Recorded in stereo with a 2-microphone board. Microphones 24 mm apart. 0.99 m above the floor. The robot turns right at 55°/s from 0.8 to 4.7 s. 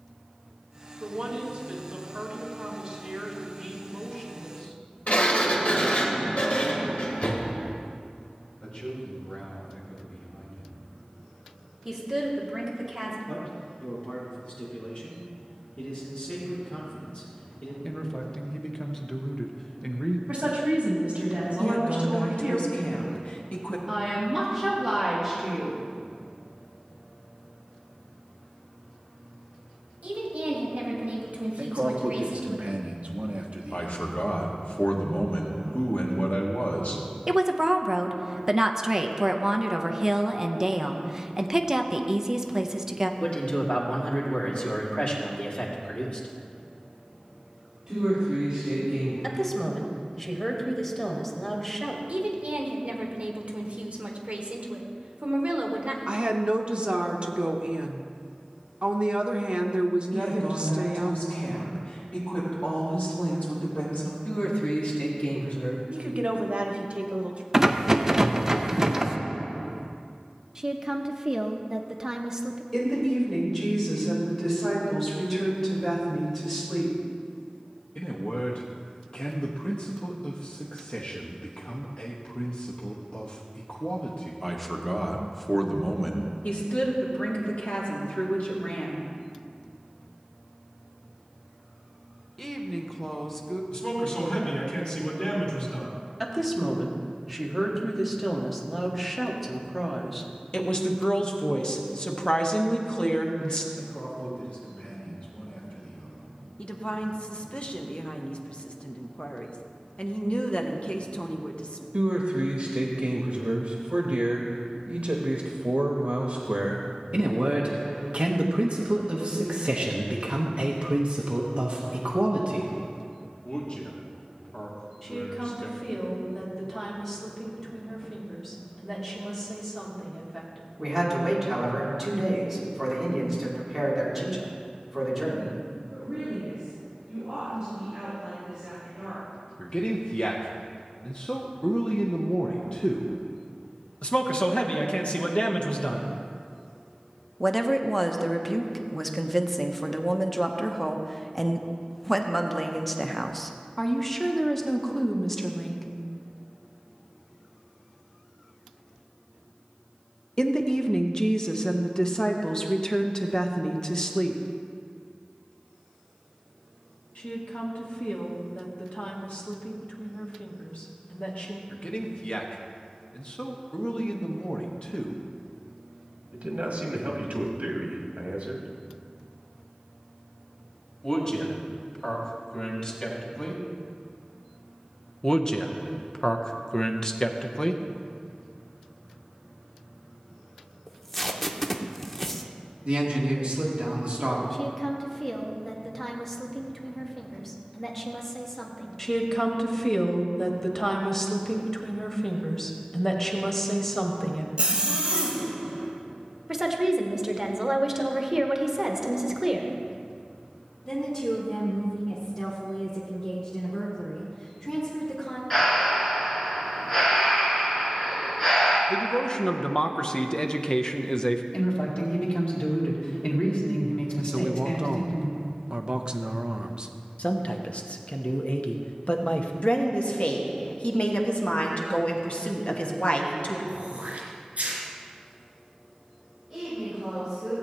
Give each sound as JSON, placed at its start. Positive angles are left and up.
{"t": 1.0, "sound": "a woman speaking", "azimuth_deg": -120, "distance_m": 2.5}
{"t": 5.1, "sound": "a sliding door", "side_deg": 70, "distance_m": 1.6}
{"t": 8.6, "sound": "a man speaking", "side_deg": 50, "distance_m": 3.5}
{"t": 11.8, "sound": "a woman speaking", "side_deg": -10, "distance_m": 2.0}
{"t": 13.3, "sound": "a man speaking", "side_deg": 45, "distance_m": 4.0}
{"t": 17.8, "sound": "a man speaking", "side_deg": 20, "distance_m": 0.9}
{"t": 20.3, "sound": "a woman speaking", "side_deg": -60, "distance_m": 3.5}
{"t": 21.6, "sound": "a woman speaking", "side_deg": 65, "distance_m": 1.6}
{"t": 23.9, "sound": "a woman speaking", "side_deg": -10, "distance_m": 1.4}
{"t": 30.0, "sound": "a woman speaking", "side_deg": -65, "distance_m": 1.7}
{"t": 31.6, "sound": "a man speaking", "side_deg": -60, "distance_m": 1.2}
{"t": 33.7, "sound": "a man speaking", "side_deg": 80, "distance_m": 1.4}
{"t": 37.3, "sound": "a woman speaking", "side_deg": -20, "distance_m": 0.6}
{"t": 43.2, "sound": "a man speaking", "side_deg": 55, "distance_m": 1.9}
{"t": 47.9, "sound": "a man speaking", "side_deg": -30, "distance_m": 3.5}
{"t": 49.2, "sound": "a woman speaking", "side_deg": 20, "distance_m": 1.3}
{"t": 52.1, "sound": "a woman speaking", "side_deg": -55, "distance_m": 1.3}
{"t": 56.1, "sound": "a woman speaking", "side_deg": -40, "distance_m": 0.7}
{"t": 60.1, "sound": "a woman speaking", "side_deg": 65, "distance_m": 3.5}
{"t": 64.2, "sound": "a man speaking", "side_deg": 65, "distance_m": 1.9}
{"t": 65.9, "sound": "a woman speaking", "side_deg": -50, "distance_m": 1.0}
{"t": 67.5, "sound": "a rattle", "side_deg": -20, "distance_m": 0.5}
{"t": 70.5, "sound": "a woman speaking", "side_deg": -20, "distance_m": 0.5}
{"t": 72.7, "sound": "a woman speaking", "side_deg": 10, "distance_m": 4.0}
{"t": 78.0, "sound": "a man speaking", "side_deg": 55, "distance_m": 0.9}
{"t": 84.4, "sound": "a man speaking", "side_deg": 5, "distance_m": 0.9}
{"t": 86.4, "sound": "a woman speaking", "side_deg": 70, "distance_m": 2.5}
{"t": 92.4, "sound": "a woman speaking", "side_deg": 15, "distance_m": 0.9}
{"t": 93.7, "sound": "a man speaking", "side_deg": 50, "distance_m": 2.5}
{"t": 96.2, "sound": "a woman speaking", "side_deg": 5, "distance_m": 1.4}
{"t": 100.5, "sound": "a woman speaking", "side_deg": 40, "distance_m": 1.0}
{"t": 103.8, "sound": "a man speaking", "side_deg": 60, "distance_m": 4.5}
{"t": 106.6, "sound": "a woman speaking", "side_deg": 50, "distance_m": 0.9}
{"t": 111.9, "sound": "a man speaking", "side_deg": -65, "distance_m": 0.9}
{"t": 117.1, "sound": "a man speaking", "side_deg": -50, "distance_m": 0.9}
{"t": 123.4, "sound": "a man speaking", "side_deg": 50, "distance_m": 1.6}
{"t": 125.0, "sound": "a woman speaking", "side_deg": 10, "distance_m": 2.5}
{"t": 130.8, "sound": "a man speaking", "side_deg": -5, "distance_m": 2.5}
{"t": 135.9, "sound": "a woman speaking", "side_deg": -30, "distance_m": 4.0}
{"t": 139.6, "sound": "a man speaking", "side_deg": 40, "distance_m": 0.7}
{"t": 144.0, "sound": "a man speaking", "side_deg": 50, "distance_m": 0.9}
{"t": 147.4, "sound": "a woman speaking", "side_deg": 5, "distance_m": 0.7}
{"t": 153.8, "sound": "a woman speaking", "side_deg": 10, "distance_m": 0.8}
{"t": 160.4, "sound": "a woman speaking", "side_deg": 30, "distance_m": 0.7}
{"t": 167.2, "sound": "a woman speaking", "side_deg": 75, "distance_m": 1.3}
{"t": 171.7, "sound": "a man speaking", "side_deg": 45, "distance_m": 1.1}
{"t": 176.3, "sound": "a man speaking", "side_deg": -70, "distance_m": 1.7}
{"t": 181.0, "sound": "a man speaking", "side_deg": 35, "distance_m": 2.0}
{"t": 185.2, "sound": "a man speaking", "side_deg": 25, "distance_m": 0.6}
{"t": 190.9, "sound": "tape being pulled", "side_deg": 10, "distance_m": 0.6}
{"t": 192.8, "sound": "a man speaking", "side_deg": -50, "distance_m": 1.8}
{"t": 194.5, "sound": "a woman speaking", "side_deg": 10, "distance_m": 1.3}
{"t": 199.0, "sound": "a woman speaking", "side_deg": 20, "distance_m": 1.3}
{"t": 204.6, "sound": "a zipper", "side_deg": -45, "distance_m": 1.7}
{"t": 206.5, "sound": "a woman speaking", "side_deg": -15, "distance_m": 1.0}
{"t": 210.8, "sound": "a woman speaking", "side_deg": 30, "distance_m": 1.4}
{"t": 215.5, "sound": "breathing", "side_deg": 15, "distance_m": 3.0}
{"t": 218.9, "sound": "a man speaking", "side_deg": 30, "distance_m": 0.6}
{"t": 221.5, "sound": "a man speaking", "side_deg": 55, "distance_m": 2.5}
{"t": 224.3, "sound": "a man speaking", "side_deg": -35, "distance_m": 0.6}
{"t": 227.2, "sound": "a man speaking", "side_deg": 60, "distance_m": 0.8}
{"t": 229.6, "sound": "a woman speaking", "side_deg": 55, "distance_m": 1.2}
{"t": 233.7, "sound": "throat clearing", "side_deg": -70, "distance_m": 3.0}
{"t": 236.5, "sound": "a woman speaking", "side_deg": -10, "distance_m": 4.0}